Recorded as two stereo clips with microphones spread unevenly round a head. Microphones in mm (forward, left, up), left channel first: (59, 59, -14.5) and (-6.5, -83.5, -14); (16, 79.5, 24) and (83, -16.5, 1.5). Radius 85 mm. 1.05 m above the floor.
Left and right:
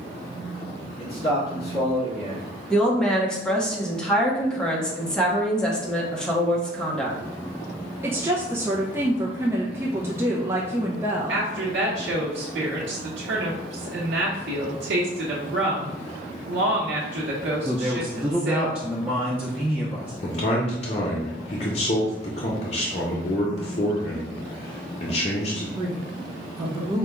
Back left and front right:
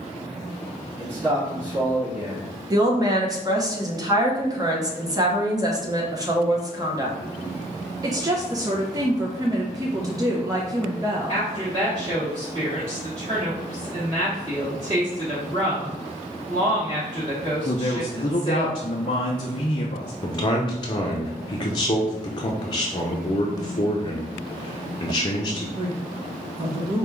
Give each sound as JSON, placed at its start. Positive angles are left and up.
{"t": 1.0, "sound": "a man speaking", "azimuth_deg": 15, "distance_m": 2.0}
{"t": 2.7, "sound": "a woman speaking", "azimuth_deg": -20, "distance_m": 1.1}
{"t": 8.0, "sound": "a woman speaking", "azimuth_deg": -45, "distance_m": 0.5}
{"t": 11.3, "sound": "a woman speaking", "azimuth_deg": -110, "distance_m": 0.8}
{"t": 17.6, "sound": "a man speaking", "azimuth_deg": 170, "distance_m": 0.5}
{"t": 20.2, "sound": "a man speaking", "azimuth_deg": 80, "distance_m": 0.6}
{"t": 25.8, "sound": "a man speaking", "azimuth_deg": -50, "distance_m": 1.0}